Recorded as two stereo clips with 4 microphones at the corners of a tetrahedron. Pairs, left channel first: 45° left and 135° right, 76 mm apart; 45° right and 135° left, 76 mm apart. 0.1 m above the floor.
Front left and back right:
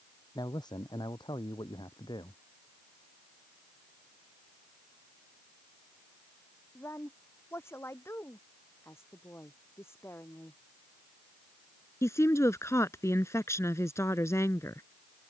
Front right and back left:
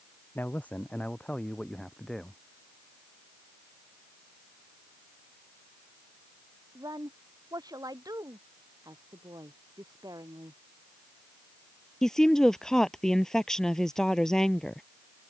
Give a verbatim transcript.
Now listen, and I will tell you what you have to do. Then what shall I do? Asked the boy despairingly. He seemed to have caught the infection of his daughter's anger.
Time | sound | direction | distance
0.3 | a man speaking | 20° left | ?
6.8 | a woman speaking | 100° left | ?
12.0 | a woman speaking | 35° left | ?